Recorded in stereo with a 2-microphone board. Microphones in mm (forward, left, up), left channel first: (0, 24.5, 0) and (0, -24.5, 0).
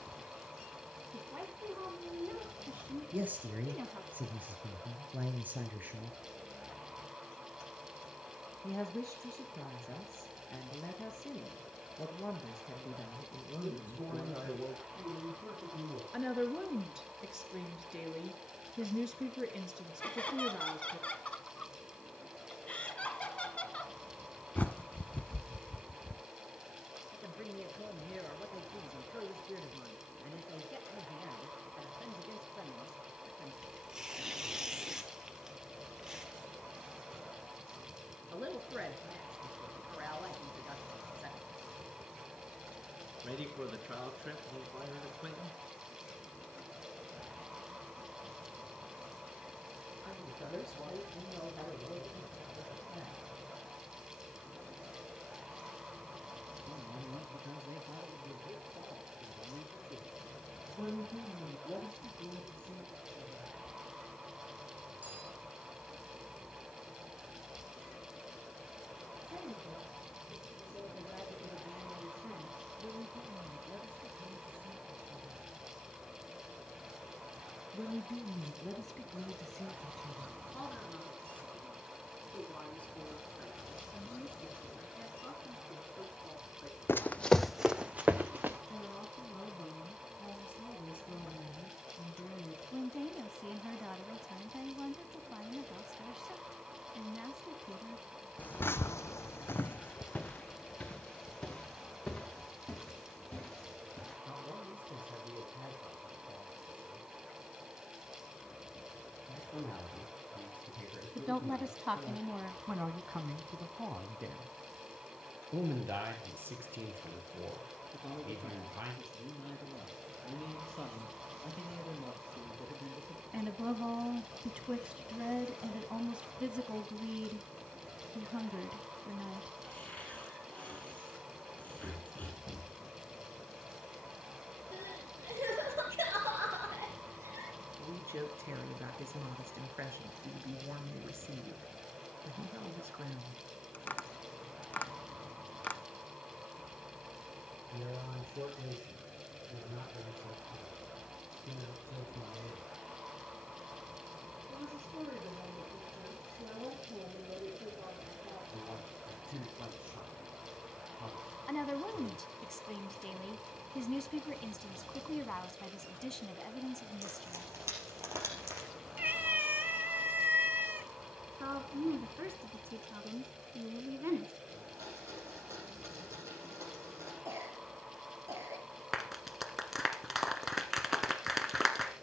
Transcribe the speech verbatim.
Right behind me, you. Yes, dearie, said Missus Benton, lying inside her shawl. He has wished to surprise us and let us see what wonders can be done in one morning. I was feeling perfectly well. Another wound, exclaimed Daly, his newspaper instincts quickly aroused him. They can bring me a comb here or what they please and curl this beard of mine, and if they get anything out of it that offends against cleanliness, let them take it. A little thread perhaps which would corral life introductions, et cetera. Ready for the trial trip? He inquired of Quentin. I'm each other's wife and know how to love and father a cat. Some men went because they thought it would be a great sorrow to get away for good. Well, indeed, let us be glad to see each other. Say, Rupert, you say if we're glad to get away all the same. Well, indeed, let us be glad to see each other. Well, indeed, let us be glad to see each other. Father and mother are sitting, big eyes full of pleasure, and one sister, head often twisted of they are often well born, almost always well mannered, and brave. When Dame Ilse and her daughter returned, they wondered to find the house door shut, and Master Peter Not one instance have we of tadpoles in the farm, sir. That formality leaves the paper as good. But don't let us talk anymore. When are you coming to the farm again? Ullman died in sixteen twenty-four. To follow the family which you and I belong, only in some, like any other multitude that had been disappointed. And above all, betwixt dread and an almost physical greed, he hungered for night. We joked Terry about his modest impression he would be warmly received, but he held his ground. We are on short ration. We have not very safe quarters. Been out till tomorrow night. There was a story behind the picture, so I went home and let it take off the cap. A white, Lieutenant White shot. How was it? Another wound, exclaimed Daly, his newspaper instincts quickly aroused by this addition of evidence of mystery. Solve only the first of the two problems, and we'll be finished.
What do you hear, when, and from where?
1.1 s a woman speaking: 35° right (ahead or behind), 1.6 m
3.1 s a man speaking: 40° right (ahead or behind), 2.5 m
8.6 s a woman speaking: 15° left (ahead or behind), 3 m
13.6 s a man speaking: 25° right (ahead or behind), 9 m
16.1 s a woman speaking: 15° right (ahead or behind), 3 m
20.0 s laughter: 25° left (ahead or behind), 1.3 m
24.6 s a bird: 30° left (ahead or behind), 1.0 m
27.1 s a man speaking: 15° right (ahead or behind), 2.5 m
33.6 s tearing paper: 10° right (ahead or behind), 1.3 m
38.3 s a woman speaking: 25° right (ahead or behind), 2.5 m
43.2 s a man speaking: 20° right (ahead or behind), 3 m
50.0 s a woman speaking: 10° right (ahead or behind), 9 m
56.6 s a man speaking: 55° right (ahead or behind), 4 m
60.7 s a woman speaking: 10° left (ahead or behind), 6.5 m
65.0 s a bell: 35° right (ahead or behind), 4.5 m
69.2 s a woman speaking: 20° right (ahead or behind), 9.5 m
72.8 s a woman speaking: 40° right (ahead or behind), 3 m
77.7 s a woman speaking: 5° left (ahead or behind), 4 m
80.5 s a woman speaking: 25° left (ahead or behind), 9.5 m
86.9 s running footsteps: 50° left (ahead or behind), 0.6 m; by 88.6 s 40° right (ahead or behind), 1.4 m
88.7 s a woman speaking: 40° left (ahead or behind), 3 m
92.7 s a woman speaking: 10° right (ahead or behind), 1.2 m
98.4 s footsteps: 35° left (ahead or behind), 0.7 m; by 104.2 s 10° left (ahead or behind), 4.5 m
104.2 s a man speaking: 35° right (ahead or behind), 8.5 m
109.3 s a man speaking: 25° left (ahead or behind), 5.5 m
111.2 s a woman speaking: 15° right (ahead or behind), 1.1 m
112.7 s a man speaking: 20° right (ahead or behind), 1.4 m
115.5 s a man speaking: 50° right (ahead or behind), 4 m
117.9 s a man speaking: 15° left (ahead or behind), 3.5 m
123.3 s a woman speaking: 25° right (ahead or behind), 1.4 m
129.6 s a cupboard door: 30° left (ahead or behind), 6.5 m
134.7 s crying: 60° right (ahead or behind), 4 m
137.8 s a woman speaking: 60° right (ahead or behind), 2.5 m
143.7 s tapping: 35° left (ahead or behind), 0.6 m
147.7 s a man speaking: 55° right (ahead or behind), 6 m
154.5 s a woman speaking: 65° right (ahead or behind), 7 m
158.5 s a man speaking: 30° right (ahead or behind), 9 m
161.5 s a woman speaking: 10° left (ahead or behind), 1.1 m
167.0 s frying: 75° right (ahead or behind), 4 m
169.0 s a cat meowing: 40° right (ahead or behind), 1.1 m
171.4 s a woman speaking: 50° right (ahead or behind), 1.7 m
174.5 s a blender: 70° right (ahead or behind), 6.5 m
177.2 s a cough: 70° right (ahead or behind), 4 m
178.9 s a clap: 5° right (ahead or behind), 1.6 m